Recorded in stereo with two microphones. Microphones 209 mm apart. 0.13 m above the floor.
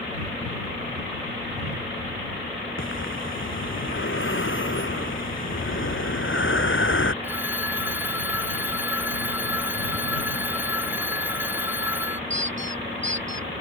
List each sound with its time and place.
2.8 s breathing: 60° left (ahead or behind)
7.2 s a phone ringing: 10° right (ahead or behind)
12.3 s a squeak: 60° right (ahead or behind)